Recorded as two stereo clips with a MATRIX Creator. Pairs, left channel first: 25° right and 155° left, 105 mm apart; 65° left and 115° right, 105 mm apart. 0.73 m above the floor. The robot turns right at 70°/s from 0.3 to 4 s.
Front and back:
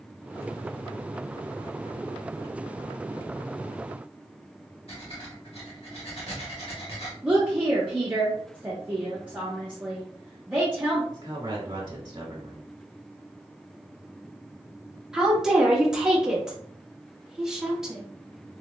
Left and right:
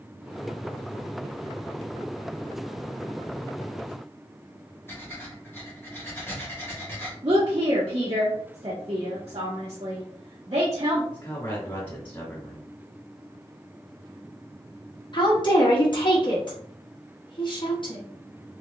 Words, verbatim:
Look here, Peter, said Felix ominously. They tell me... His comrade grunted stubbornly. How dare you take it? He's shouting.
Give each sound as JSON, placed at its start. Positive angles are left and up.
{"t": 4.9, "sound": "breathing", "azimuth_deg": 0, "distance_m": 1.6}
{"t": 7.2, "sound": "a woman speaking", "azimuth_deg": -125, "distance_m": 0.9}
{"t": 11.1, "sound": "a man speaking", "azimuth_deg": 125, "distance_m": 1.5}
{"t": 15.1, "sound": "a woman speaking", "azimuth_deg": 75, "distance_m": 1.2}